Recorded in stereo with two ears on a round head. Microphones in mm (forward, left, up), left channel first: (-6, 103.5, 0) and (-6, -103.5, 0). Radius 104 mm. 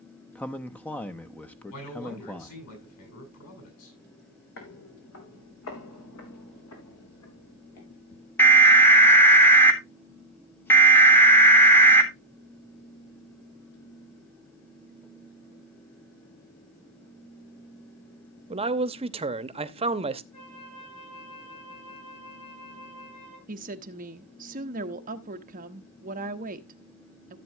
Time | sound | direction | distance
0.3 | a man speaking | 5° left (ahead or behind) | 0.7 m
1.7 | a man speaking | 75° left (ahead or behind) | 6.5 m
4.6 | footsteps | 50° left (ahead or behind) | 3.5 m
8.4 | an alarm | 10° left (ahead or behind) | 1.8 m
18.5 | a man speaking | 25° right (ahead or behind) | 0.6 m
20.3 | a flute | 80° left | 7.5 m
23.5 | a woman speaking | 35° right (ahead or behind) | 0.9 m